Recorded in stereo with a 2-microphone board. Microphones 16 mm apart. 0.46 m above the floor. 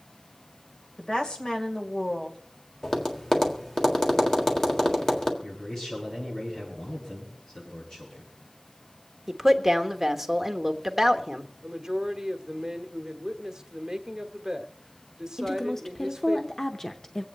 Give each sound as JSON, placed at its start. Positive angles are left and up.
{"t": 1.0, "sound": "a woman speaking", "side_deg": 60, "distance_m": 2.0}
{"t": 2.8, "sound": "tapping", "side_deg": 35, "distance_m": 1.7}
{"t": 5.4, "sound": "a man speaking", "side_deg": 60, "distance_m": 7.5}
{"t": 9.3, "sound": "a woman speaking", "side_deg": -15, "distance_m": 1.1}
{"t": 11.6, "sound": "a woman speaking", "side_deg": -35, "distance_m": 1.3}
{"t": 15.4, "sound": "a woman speaking", "side_deg": 25, "distance_m": 0.7}